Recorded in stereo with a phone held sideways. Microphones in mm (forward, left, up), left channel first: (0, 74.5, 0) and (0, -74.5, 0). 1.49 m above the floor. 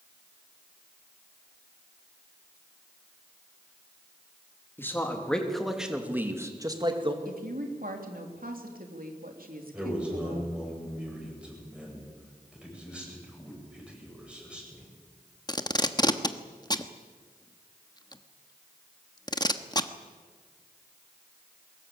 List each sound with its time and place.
4.8 s a man speaking: 15° left (ahead or behind), 3.5 m; by 7.2 s 35° right (ahead or behind), 3 m
7.2 s a woman speaking: 70° right (ahead or behind), 3.5 m
9.7 s a man speaking: 5° right (ahead or behind), 9 m
15.5 s tape being pulled: 25° left (ahead or behind), 1.1 m